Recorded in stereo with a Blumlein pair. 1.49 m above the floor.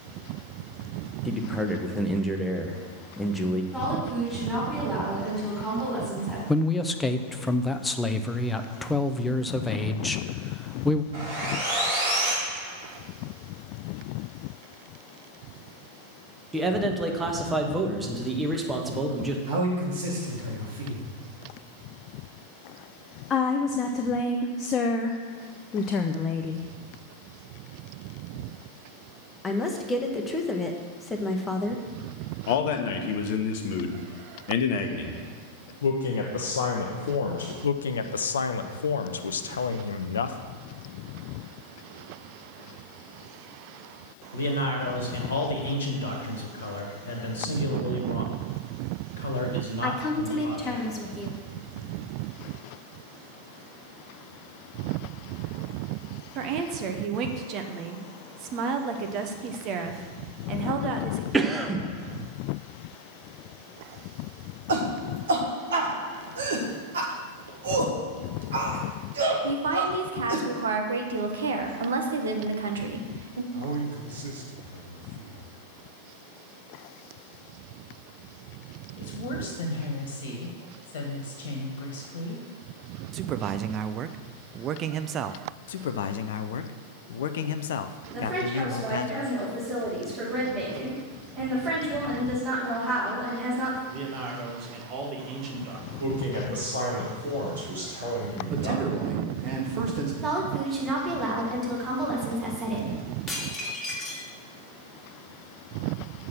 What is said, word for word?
He departed with an injured air, and Julie. Solid food should not be allowed until convalescence had. When we escaped from that slavery at twelve years of age, we. You evidently classified voters into the irresponsible who just. How inconsistent are your feet? I was not to blame, sir, returned the lady. I must get at the truth of it, said my father. All that night he was in this mood, and in agony. Looking at the silent forms, looking at the silent forms was telling him nothing. Leonardo's and all the ancient doctrines of color had been singularly wrong. Color is not. I come to make terms with you. For answer, he winked gently, smiled like a dusky seraph, and held out his hand. We find these cats require a great deal of care, unless they live in the country. How inconsistent. It's worse than heresy, said Miss Chang briskly. Supervising our work, working himself. Supervising our work, working himself. The Captain French housewife has no facilities for bread baking, and the French woman does not know how and has not. Leonardo's and all the ancient doctrines. Looking at the silent forms was telling him. But tenderly, and first instance. Solid food should not be allowed until convalescence has set in.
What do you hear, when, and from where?
1.2 s a man speaking: 5° left, 1.1 m
3.7 s a woman speaking: straight ahead, 4 m
6.5 s a man speaking: 10° left, 0.6 m
11.1 s sawing: 55° right, 4.5 m
16.5 s a man speaking: 10° right, 1.3 m
19.5 s a man speaking: 55° right, 2.5 m
23.3 s a woman speaking: 25° left, 0.7 m
29.4 s a woman speaking: 15° left, 1.2 m
32.5 s a man speaking: 50° left, 1.0 m
35.8 s a man speaking: 60° left, 0.8 m
37.6 s a man speaking: 70° left, 0.5 m
44.3 s a man speaking: 65° left, 1.4 m
49.8 s a woman speaking: 15° left, 1.6 m
56.4 s a woman speaking: 40° right, 1.0 m
61.3 s a cough: 15° right, 1.1 m
64.7 s a shout: 65° right, 1.9 m
69.4 s a woman speaking: 65° right, 1.2 m
73.5 s a man speaking: 60° right, 1.3 m
79.0 s a woman speaking: 55° left, 1.6 m
83.1 s a man speaking: 30° right, 0.5 m
85.7 s a man speaking: 60° left, 0.5 m
88.1 s a woman speaking: 30° right, 4 m
93.9 s a man speaking: 35° right, 2 m
96.0 s a man speaking: 65° right, 3.5 m
98.5 s a man speaking: 40° right, 2 m
100.2 s a woman speaking: 20° right, 2.5 m
103.3 s dishes clattering: 15° left, 2.0 m